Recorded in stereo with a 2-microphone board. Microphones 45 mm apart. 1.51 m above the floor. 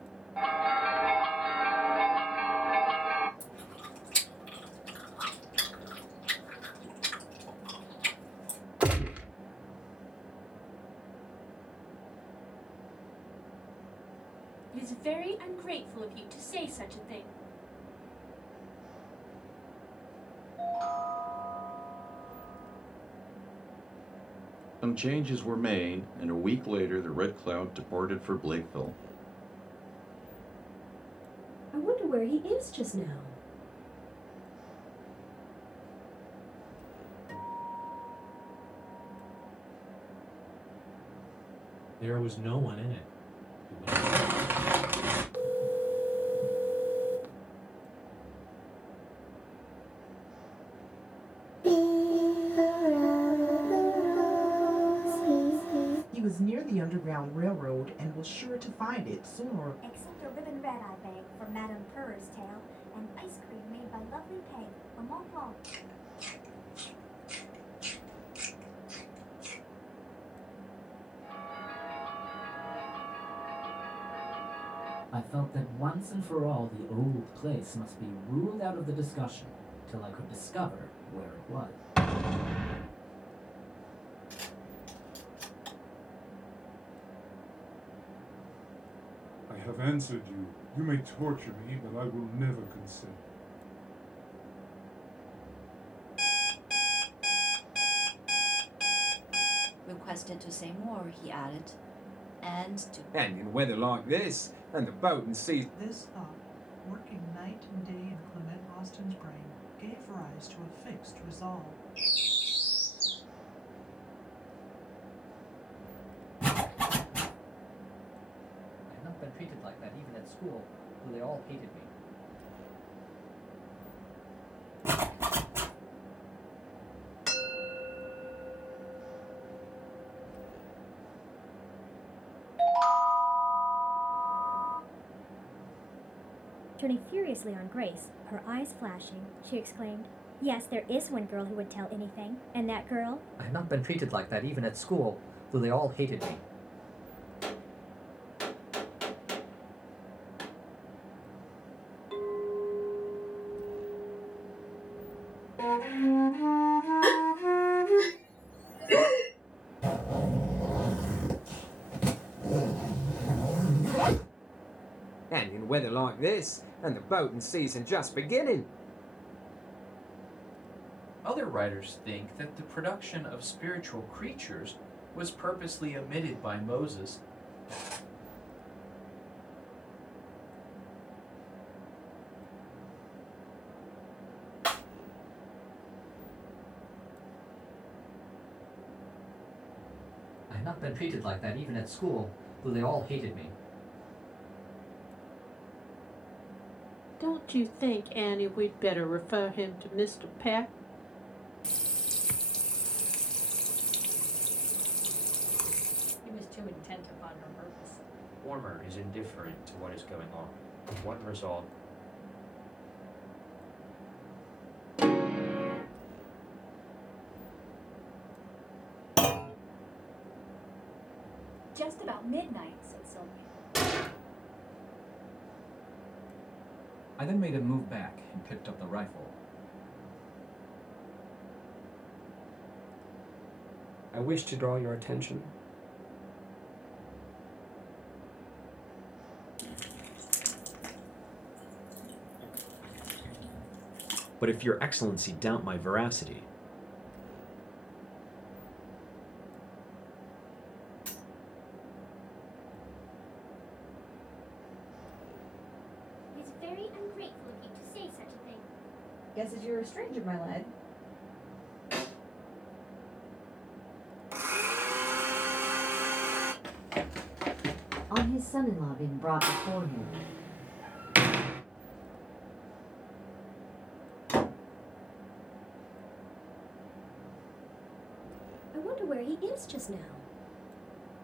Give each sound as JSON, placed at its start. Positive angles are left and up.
{"t": 0.4, "sound": "a bell", "side_deg": -10, "distance_m": 0.6}
{"t": 3.4, "sound": "chewing", "side_deg": 25, "distance_m": 4.5}
{"t": 8.8, "sound": "a gunshot", "side_deg": -30, "distance_m": 1.2}
{"t": 14.7, "sound": "a woman speaking", "side_deg": 0, "distance_m": 3.5}
{"t": 20.6, "sound": "a chime", "side_deg": 10, "distance_m": 2.0}
{"t": 24.8, "sound": "a man speaking", "side_deg": -25, "distance_m": 0.8}
{"t": 31.7, "sound": "a woman speaking", "side_deg": -15, "distance_m": 1.4}
{"t": 37.3, "sound": "a guitar", "side_deg": 0, "distance_m": 3.5}
{"t": 42.0, "sound": "a man speaking", "side_deg": 5, "distance_m": 2.5}
{"t": 43.9, "sound": "crumpling", "side_deg": -50, "distance_m": 1.1}
{"t": 45.3, "sound": "a phone ringing", "side_deg": -45, "distance_m": 0.6}
{"t": 51.6, "sound": "singing", "side_deg": 40, "distance_m": 2.5}
{"t": 56.1, "sound": "a woman speaking", "side_deg": 15, "distance_m": 4.5}
{"t": 59.8, "sound": "a woman speaking", "side_deg": 35, "distance_m": 2.5}
{"t": 65.6, "sound": "chewing", "side_deg": -15, "distance_m": 1.9}
{"t": 71.2, "sound": "a bell", "side_deg": 10, "distance_m": 1.9}
{"t": 75.1, "sound": "a man speaking", "side_deg": -5, "distance_m": 3.0}
{"t": 82.0, "sound": "an explosion", "side_deg": 15, "distance_m": 1.1}
{"t": 84.3, "sound": "a camera shutter", "side_deg": 30, "distance_m": 4.5}
{"t": 89.5, "sound": "a man speaking", "side_deg": -80, "distance_m": 1.0}
{"t": 96.2, "sound": "an alarm clock", "side_deg": 20, "distance_m": 3.5}
{"t": 99.9, "sound": "a woman speaking", "side_deg": 20, "distance_m": 1.1}
{"t": 103.1, "sound": "a man speaking", "side_deg": -75, "distance_m": 1.1}
{"t": 105.7, "sound": "a woman speaking", "side_deg": 20, "distance_m": 4.5}
{"t": 112.0, "sound": "a bird", "side_deg": 20, "distance_m": 3.5}
{"t": 116.4, "sound": "a zipper", "side_deg": 25, "distance_m": 4.5}
{"t": 118.9, "sound": "a man speaking", "side_deg": 15, "distance_m": 4.5}
{"t": 124.8, "sound": "a zipper", "side_deg": -70, "distance_m": 1.2}
{"t": 127.3, "sound": "a bell", "side_deg": 5, "distance_m": 4.5}
{"t": 132.6, "sound": "a chime", "side_deg": -10, "distance_m": 0.5}
{"t": 136.8, "sound": "a woman speaking", "side_deg": -50, "distance_m": 0.5}
{"t": 143.4, "sound": "a man speaking", "side_deg": -90, "distance_m": 0.8}
{"t": 146.2, "sound": "a gunshot", "side_deg": 15, "distance_m": 1.9}
{"t": 152.1, "sound": "a clink", "side_deg": 0, "distance_m": 1.4}
{"t": 155.6, "sound": "a flute", "side_deg": 55, "distance_m": 0.8}
{"t": 157.0, "sound": "a gasp", "side_deg": 35, "distance_m": 1.2}
{"t": 159.8, "sound": "a zipper", "side_deg": 20, "distance_m": 3.0}
{"t": 165.3, "sound": "a man speaking", "side_deg": 75, "distance_m": 0.6}
{"t": 171.2, "sound": "a man speaking", "side_deg": 20, "distance_m": 3.5}
{"t": 177.7, "sound": "cutlery clinking", "side_deg": 5, "distance_m": 4.0}
{"t": 184.6, "sound": "breaking glass", "side_deg": 30, "distance_m": 4.0}
{"t": 190.5, "sound": "a man speaking", "side_deg": -15, "distance_m": 2.5}
{"t": 197.2, "sound": "a woman speaking", "side_deg": 55, "distance_m": 0.8}
{"t": 201.6, "sound": "a running tap", "side_deg": 15, "distance_m": 0.5}
{"t": 206.2, "sound": "a woman speaking", "side_deg": 30, "distance_m": 2.0}
{"t": 208.4, "sound": "a man speaking", "side_deg": 0, "distance_m": 1.8}
{"t": 210.9, "sound": "a gunshot", "side_deg": 25, "distance_m": 2.0}
{"t": 215.0, "sound": "a piano", "side_deg": -20, "distance_m": 0.9}
{"t": 219.2, "sound": "a clunk", "side_deg": 15, "distance_m": 1.3}
{"t": 221.8, "sound": "a woman speaking", "side_deg": -75, "distance_m": 1.4}
{"t": 223.8, "sound": "a gunshot", "side_deg": 0, "distance_m": 0.9}
{"t": 227.2, "sound": "a man speaking", "side_deg": 20, "distance_m": 3.0}
{"t": 234.1, "sound": "a man speaking", "side_deg": -60, "distance_m": 0.8}
{"t": 239.6, "sound": "crushing", "side_deg": 50, "distance_m": 1.3}
{"t": 244.4, "sound": "a man speaking", "side_deg": 35, "distance_m": 0.7}
{"t": 251.1, "sound": "a dropped coin", "side_deg": 30, "distance_m": 3.5}
{"t": 256.3, "sound": "a woman speaking", "side_deg": 30, "distance_m": 3.5}
{"t": 259.4, "sound": "a woman speaking", "side_deg": 15, "distance_m": 2.5}
{"t": 261.9, "sound": "a snare drum", "side_deg": 40, "distance_m": 2.5}
{"t": 264.3, "sound": "a blender", "side_deg": -60, "distance_m": 0.8}
{"t": 266.6, "sound": "running footsteps", "side_deg": 0, "distance_m": 2.0}
{"t": 268.1, "sound": "a woman speaking", "side_deg": -20, "distance_m": 1.3}
{"t": 269.4, "sound": "a door slam", "side_deg": -40, "distance_m": 0.7}
{"t": 274.3, "sound": "a door slam", "side_deg": 35, "distance_m": 2.0}
{"t": 278.7, "sound": "a woman speaking", "side_deg": 5, "distance_m": 1.6}